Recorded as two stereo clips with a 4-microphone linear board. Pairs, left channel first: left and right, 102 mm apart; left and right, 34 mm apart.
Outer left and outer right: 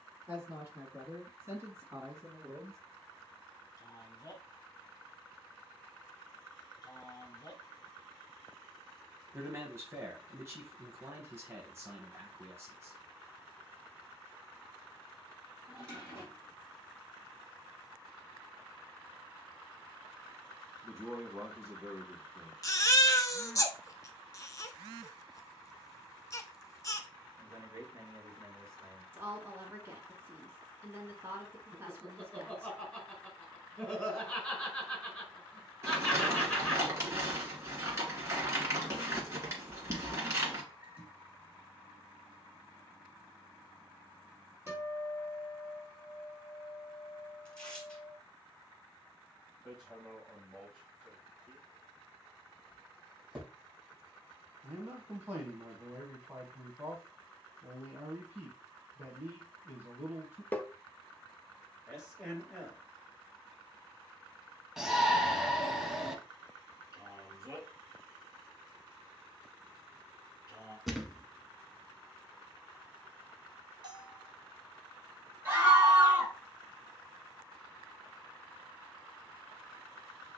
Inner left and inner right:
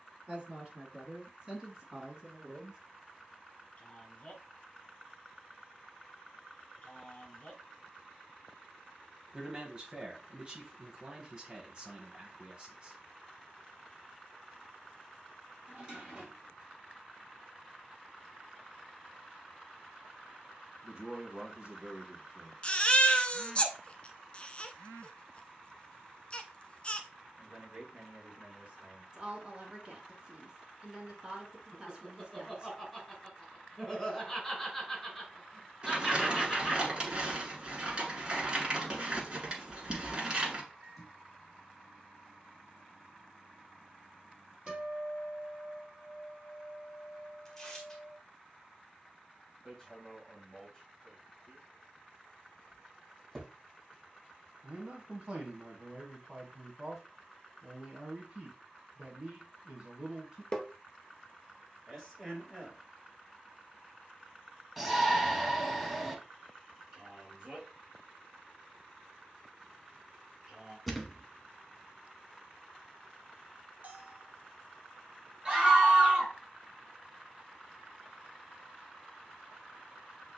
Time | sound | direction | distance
0.3 | a woman speaking | 20° right (ahead or behind) | 2.5 m
3.8 | a man speaking | 40° left (ahead or behind) | 1.2 m
9.3 | a man speaking | 25° right (ahead or behind) | 1.1 m
15.7 | a drawer | 25° right (ahead or behind) | 2.5 m
20.8 | a man speaking | 30° right (ahead or behind) | 1.4 m
22.6 | a baby crying | 35° left (ahead or behind) | 0.6 m
27.4 | a man speaking | 30° right (ahead or behind) | 2 m
29.1 | a woman speaking | 25° right (ahead or behind) | 2.5 m
31.7 | laughter | 5° left (ahead or behind) | 3.5 m
35.8 | crumpling | 30° right (ahead or behind) | 1.8 m
40.8 | a microwave | 15° right (ahead or behind) | 2.5 m
44.7 | a guitar | 25° right (ahead or behind) | 4 m
47.5 | tearing paper | 10° left (ahead or behind) | 1.6 m
49.6 | hammering | centre (ahead or behind) | 3 m
54.6 | a man speaking | 20° right (ahead or behind) | 1.1 m
60.5 | tapping | 15° left (ahead or behind) | 0.5 m
61.9 | a man speaking | 5° right (ahead or behind) | 3.5 m
64.8 | a shout | 5° right (ahead or behind) | 1.0 m
66.9 | a man speaking | 15° right (ahead or behind) | 4 m
70.9 | a thud | centre (ahead or behind) | 0.7 m
73.8 | a bell | 50° right (ahead or behind) | 1.0 m
75.5 | a scream | 20° right (ahead or behind) | 3.5 m